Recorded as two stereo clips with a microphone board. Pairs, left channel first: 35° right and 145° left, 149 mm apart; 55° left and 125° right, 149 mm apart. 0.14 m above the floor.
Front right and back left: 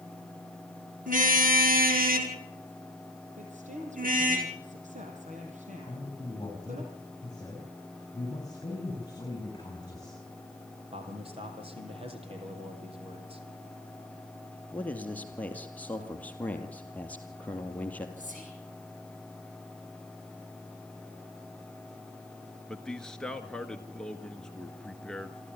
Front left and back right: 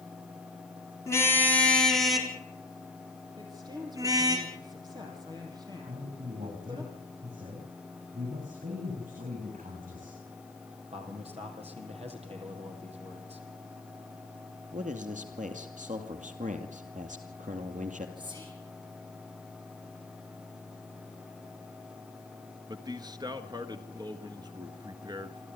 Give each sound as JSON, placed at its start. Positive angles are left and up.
{"t": 1.1, "sound": "a car horn", "azimuth_deg": 125, "distance_m": 2.5}
{"t": 3.4, "sound": "a woman speaking", "azimuth_deg": 175, "distance_m": 3.5}
{"t": 5.8, "sound": "a man speaking", "azimuth_deg": -100, "distance_m": 5.5}
{"t": 10.9, "sound": "a man speaking", "azimuth_deg": -165, "distance_m": 4.0}
{"t": 14.7, "sound": "a man speaking", "azimuth_deg": -110, "distance_m": 2.0}
{"t": 18.2, "sound": "whispering", "azimuth_deg": 175, "distance_m": 7.0}
{"t": 22.7, "sound": "a man speaking", "azimuth_deg": -115, "distance_m": 1.4}